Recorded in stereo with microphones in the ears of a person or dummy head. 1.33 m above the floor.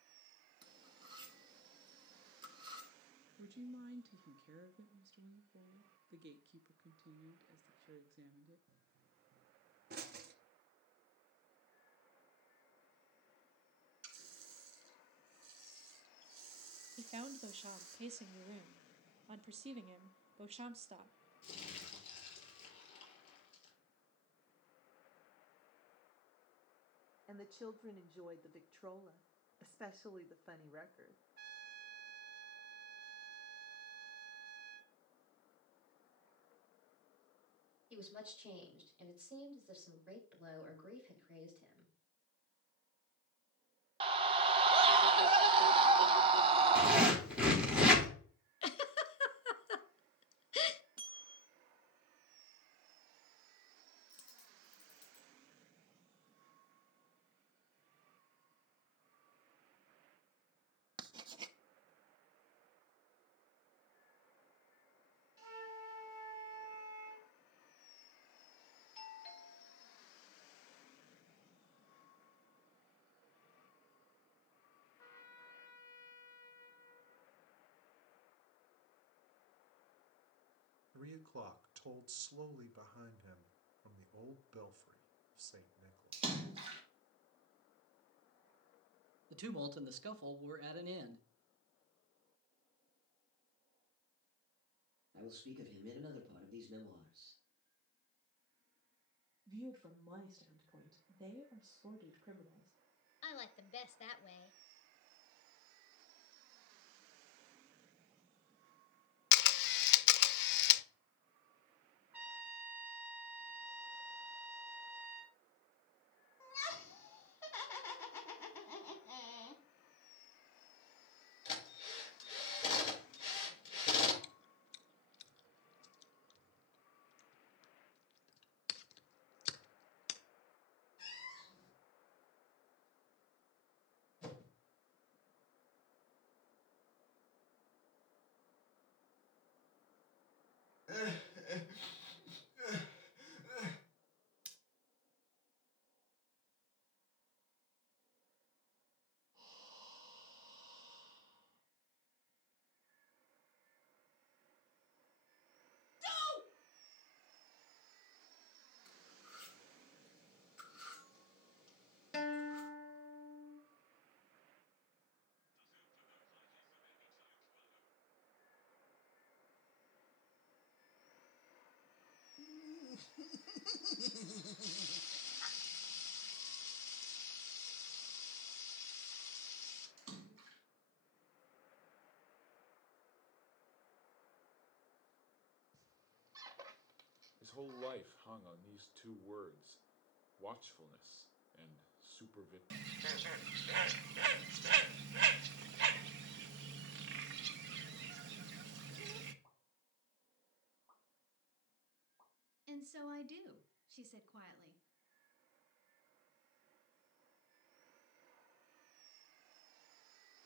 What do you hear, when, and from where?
0.6 s cutlery clinking: 30° right (ahead or behind), 1.5 m
3.4 s a woman speaking: 50° right (ahead or behind), 0.6 m
8.7 s a pop: 45° right (ahead or behind), 0.6 m
14.0 s a running tap: 75° right (ahead or behind), 3 m
17.0 s a woman speaking: 30° right (ahead or behind), 0.5 m
21.4 s crumpling: 35° left (ahead or behind), 5 m
27.3 s a woman speaking: 5° right (ahead or behind), 0.5 m
31.4 s a trumpet: 50° right (ahead or behind), 1.1 m
37.9 s a woman speaking: 5° right (ahead or behind), 5 m
44.0 s a scream: 30° right (ahead or behind), 0.6 m
46.8 s a zipper: 5° right (ahead or behind), 3.5 m
48.6 s a giggle: 30° left (ahead or behind), 0.7 m
51.0 s a bell: 20° right (ahead or behind), 0.6 m
54.1 s a dropped coin: 35° left (ahead or behind), 3 m
61.0 s writing: 30° right (ahead or behind), 0.5 m
65.4 s a flute: 20° right (ahead or behind), 3 m
69.0 s a doorbell: centre (ahead or behind), 6 m
75.0 s a trumpet: 15° left (ahead or behind), 2.5 m
80.9 s a man speaking: 70° right (ahead or behind), 1.0 m
86.1 s a splash: 35° right (ahead or behind), 2 m
89.3 s a man speaking: 75° right (ahead or behind), 1.2 m
95.1 s a man speaking: 55° right (ahead or behind), 2.5 m
99.5 s a woman speaking: 20° right (ahead or behind), 1.7 m
103.2 s a woman speaking: 40° left (ahead or behind), 1.2 m
109.3 s a camera shutter: 60° left (ahead or behind), 0.6 m
112.1 s a trumpet: 10° right (ahead or behind), 1.1 m
116.4 s laughter: 10° left (ahead or behind), 2.5 m
121.5 s a drill: 30° left (ahead or behind), 7 m
124.2 s chewing: 35° left (ahead or behind), 0.8 m
131.0 s a cat meowing: 25° left (ahead or behind), 6.5 m
134.2 s a whoosh: 5° left (ahead or behind), 5.5 m
140.9 s crying: 15° left (ahead or behind), 4 m
144.4 s scissors: 5° right (ahead or behind), 1.4 m
149.3 s breathing: 20° right (ahead or behind), 3.5 m
156.0 s a shout: 20° left (ahead or behind), 6 m
158.8 s cutlery clinking: 5° right (ahead or behind), 5.5 m
162.1 s a guitar: centre (ahead or behind), 1.9 m
165.6 s whispering: 20° left (ahead or behind), 4.5 m
172.4 s laughter: 55° left (ahead or behind), 0.9 m
174.6 s frying: 15° left (ahead or behind), 1.7 m
180.0 s a splash: 80° right, 2 m
185.7 s a squeak: 20° right (ahead or behind), 0.7 m
187.4 s a man speaking: 5° right (ahead or behind), 0.7 m
192.7 s a bird: 65° right (ahead or behind), 0.8 m
199.4 s a pop: 10° left (ahead or behind), 6.5 m
202.7 s a woman speaking: 60° right (ahead or behind), 1.3 m